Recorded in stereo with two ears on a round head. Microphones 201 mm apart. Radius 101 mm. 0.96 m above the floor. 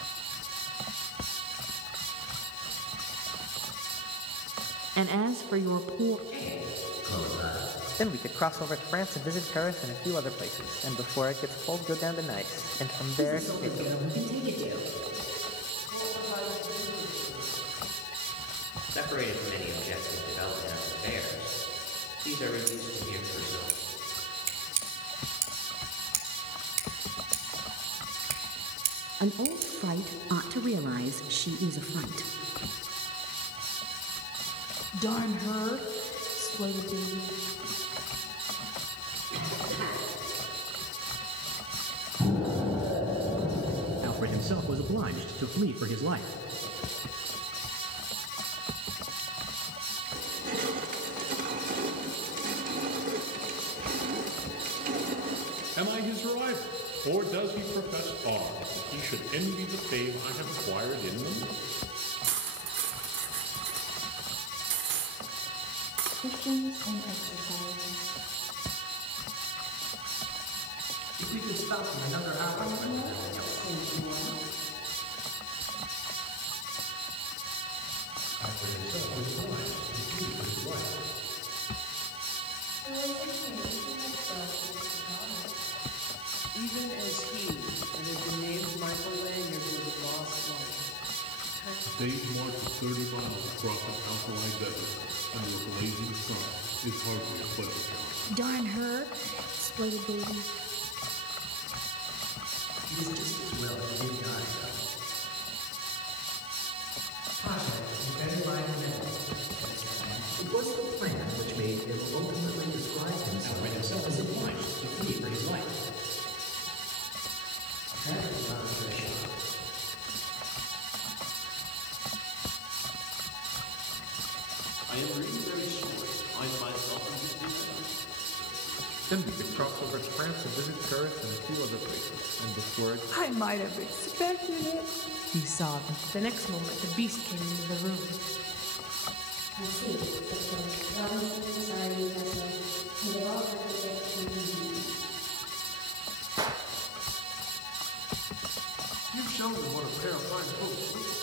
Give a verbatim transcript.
And as for your poor... Then we could cross over to France and visit Paris and a few other places. And before it gets cold, go down to Nice. And from there... This is it... we can take it to. Separated from any objective development of affairs, these are reduced to mere results. An old fright ought to realize she is a fright. Darn her, exploded baby. Alfred himself was obliged to flee for his life. Am I his rival, or does he profess arms that he should envy the fame I have acquired in them? Christians and exercises. If we could stop in another hour, Alfred himself was blind to flee for his life. Even as he that had been named Michael Lanyard was a lost life. A day's march of thirty miles across the alkali desert under a blazing sun is hardly a pleasant job. Darn her, exploded baby. It is just as well as he did die, though. Tasha is better by the men. It was the plan which made him ultimately describe himself Alfred himself as obliged to flee for his life. That is not a shot. I am really very sure I find myself in this dilemma. Then we could cross over to France and visit Paris and a few other places. And before it... I might have expected it. He sobbed. The next moment, the beast came into the room. I see. But the one society has a... They all have to get to me. You've shown them what a pair of fine folks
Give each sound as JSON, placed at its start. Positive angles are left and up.
{"t": 5.0, "sound": "a woman speaking", "side_deg": -60, "distance_m": 0.7}
{"t": 6.3, "sound": "a man speaking", "side_deg": 80, "distance_m": 5.5}
{"t": 8.0, "sound": "a man speaking", "side_deg": 10, "distance_m": 0.6}
{"t": 13.2, "sound": "a man speaking", "side_deg": -65, "distance_m": 2.0}
{"t": 15.9, "sound": "a woman speaking", "side_deg": 50, "distance_m": 6.0}
{"t": 18.9, "sound": "a man speaking", "side_deg": 40, "distance_m": 2.5}
{"t": 22.7, "sound": "scissors", "side_deg": -80, "distance_m": 2.0}
{"t": 29.2, "sound": "a woman speaking", "side_deg": -45, "distance_m": 0.8}
{"t": 34.9, "sound": "a woman speaking", "side_deg": 15, "distance_m": 1.5}
{"t": 39.3, "sound": "a cough", "side_deg": -50, "distance_m": 2.5}
{"t": 42.2, "sound": "an explosion", "side_deg": 0, "distance_m": 5.5}
{"t": 44.0, "sound": "a man speaking", "side_deg": -65, "distance_m": 0.7}
{"t": 50.1, "sound": "crushing", "side_deg": -40, "distance_m": 0.9}
{"t": 55.8, "sound": "a man speaking", "side_deg": -40, "distance_m": 1.2}
{"t": 62.2, "sound": "cutlery clinking", "side_deg": -55, "distance_m": 1.3}
{"t": 66.2, "sound": "a woman speaking", "side_deg": -5, "distance_m": 1.4}
{"t": 71.2, "sound": "a man speaking", "side_deg": -75, "distance_m": 2.0}
{"t": 72.6, "sound": "a woman speaking", "side_deg": 40, "distance_m": 2.0}
{"t": 78.4, "sound": "a man speaking", "side_deg": -10, "distance_m": 3.5}
{"t": 82.8, "sound": "a woman speaking", "side_deg": 5, "distance_m": 6.0}
{"t": 86.5, "sound": "a woman speaking", "side_deg": 40, "distance_m": 1.8}
{"t": 91.8, "sound": "a man speaking", "side_deg": -50, "distance_m": 1.3}
{"t": 98.3, "sound": "a woman speaking", "side_deg": -40, "distance_m": 0.6}
{"t": 102.9, "sound": "a man speaking", "side_deg": -65, "distance_m": 2.5}
{"t": 107.4, "sound": "a man speaking", "side_deg": 70, "distance_m": 5.5}
{"t": 110.4, "sound": "a man speaking", "side_deg": -50, "distance_m": 3.0}
{"t": 113.4, "sound": "a man speaking", "side_deg": -35, "distance_m": 2.5}
{"t": 117.9, "sound": "a man speaking", "side_deg": 25, "distance_m": 6.5}
{"t": 124.9, "sound": "a man speaking", "side_deg": 80, "distance_m": 2.5}
{"t": 129.1, "sound": "a man speaking", "side_deg": -50, "distance_m": 0.9}
{"t": 133.1, "sound": "a woman speaking", "side_deg": 10, "distance_m": 0.8}
{"t": 136.1, "sound": "a woman speaking", "side_deg": 0, "distance_m": 1.3}
{"t": 139.6, "sound": "a woman speaking", "side_deg": 25, "distance_m": 6.5}
{"t": 146.4, "sound": "a gunshot", "side_deg": -15, "distance_m": 0.5}
{"t": 149.1, "sound": "a man speaking", "side_deg": 75, "distance_m": 1.9}